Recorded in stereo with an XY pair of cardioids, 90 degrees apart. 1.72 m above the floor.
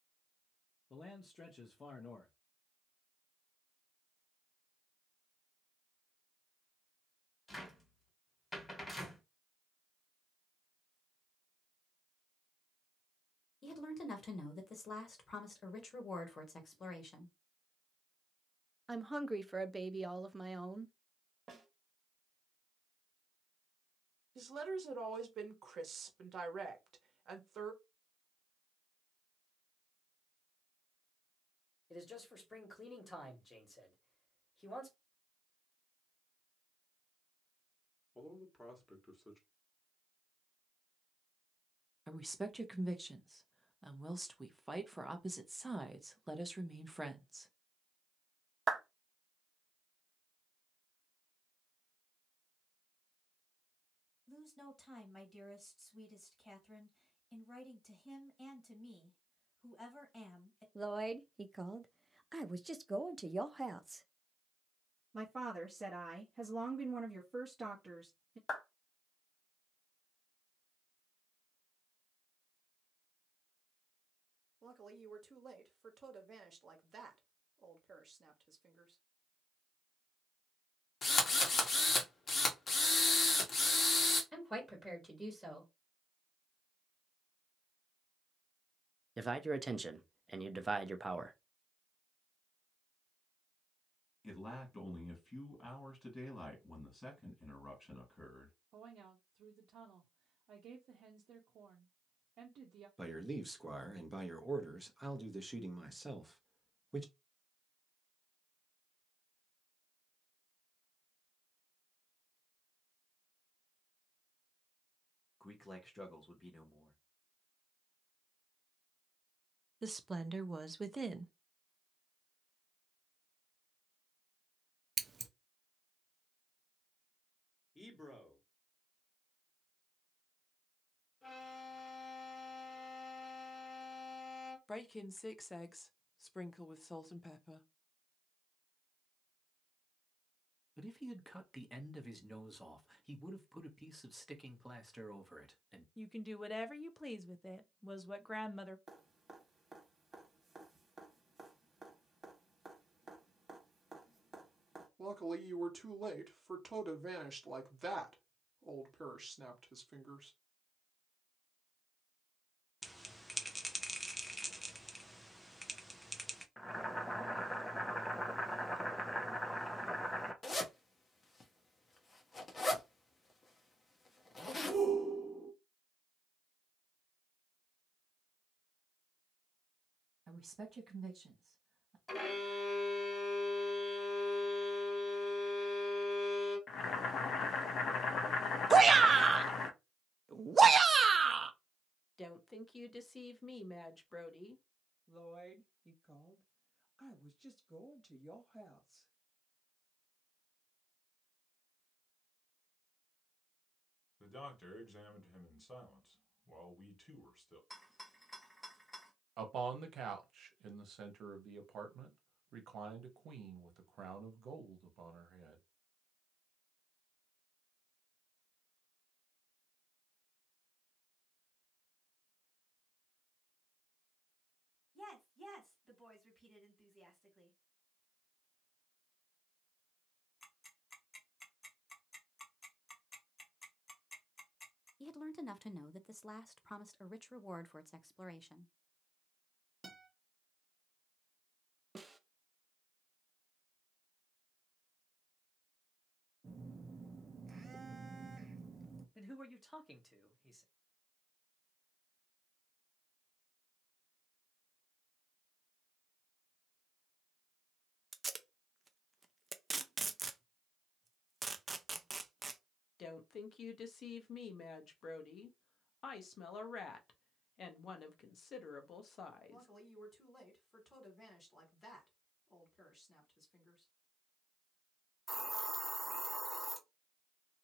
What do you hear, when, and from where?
0.9 s a man speaking: 45° left, 0.7 m
7.5 s a cupboard door: 30° left, 1.7 m
13.6 s a woman speaking: 55° left, 1.2 m
18.9 s a woman speaking: 10° right, 0.5 m
21.5 s a snare drum: 40° right, 1.4 m
24.4 s a woman speaking: 55° right, 1.0 m
31.9 s a man speaking: 30° left, 1.5 m
38.1 s a man speaking: 20° left, 1.4 m
42.1 s a woman speaking: 5° right, 0.8 m
48.7 s a clap: 40° right, 1.0 m
54.3 s a woman speaking: 25° left, 1.8 m
60.8 s a woman speaking: 10° right, 0.5 m
65.1 s a woman speaking: 20° right, 1.0 m
68.5 s a clap: 60° left, 1.0 m
74.6 s a woman speaking: 45° right, 1.2 m
81.0 s a drill: 50° left, 1.0 m
84.3 s a woman speaking: 10° left, 1.4 m
89.2 s a man speaking: 20° right, 0.6 m
94.2 s a man speaking: 30° left, 1.9 m
98.7 s a woman speaking: 70° right, 0.7 m
103.0 s a man speaking: straight ahead, 1.0 m
115.4 s a man speaking: 30° left, 0.8 m
119.8 s a woman speaking: 20° right, 0.6 m
125.0 s scissors: 35° right, 0.6 m
127.8 s a man speaking: 30° left, 1.5 m
131.2 s a violin: 30° left, 1.0 m
134.7 s a woman speaking: 25° left, 0.6 m
140.8 s a man speaking: 5° left, 1.0 m
146.0 s a woman speaking: 15° left, 0.6 m
148.9 s dripping: 20° right, 1.5 m
155.0 s a woman speaking: 20° right, 1.2 m
162.8 s a bell: 10° left, 0.7 m
166.6 s boiling: 15° left, 0.8 m
170.4 s a zipper: 40° left, 0.9 m
174.7 s a shout: 5° right, 1.0 m
180.3 s a woman speaking: 35° right, 1.7 m
182.1 s a violin: 25° left, 1.8 m
186.7 s boiling: 70° left, 0.6 m
188.7 s a shout: 35° right, 0.6 m
192.2 s a woman speaking: 30° left, 0.9 m
195.1 s a woman speaking: 5° left, 1.5 m
204.2 s a man speaking: 25° left, 1.8 m
207.7 s a rattle: 15° left, 0.9 m
209.4 s a man speaking: 70° right, 1.0 m
224.9 s a woman speaking: 15° left, 1.7 m
230.4 s ticking: 35° left, 0.9 m
235.0 s a woman speaking: 15° left, 0.5 m
239.8 s a guitar: 15° right, 1.1 m
241.9 s a snare drum: 15° right, 0.6 m
246.4 s a phone buzzing: 30° right, 0.8 m
249.2 s a man speaking: 10° left, 1.2 m
258.1 s tape being pulled: 20° right, 0.5 m
263.0 s a woman speaking: 65° left, 0.7 m
269.5 s a woman speaking: 35° left, 1.8 m
275.3 s a hiss: 5° left, 1.2 m